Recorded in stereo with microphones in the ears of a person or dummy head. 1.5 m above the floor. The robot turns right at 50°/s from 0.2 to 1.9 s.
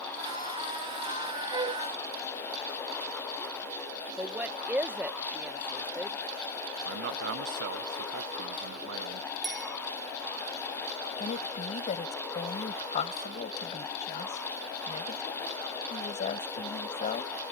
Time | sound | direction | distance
1.5 | a flute | 20° right (ahead or behind) | ?
4.2 | a woman speaking | 10° right (ahead or behind) | ?
6.8 | a man speaking | 60° right (ahead or behind) | ?
9.4 | a bicycle bell | centre (ahead or behind) | ?
11.2 | a woman speaking | 40° left (ahead or behind) | ?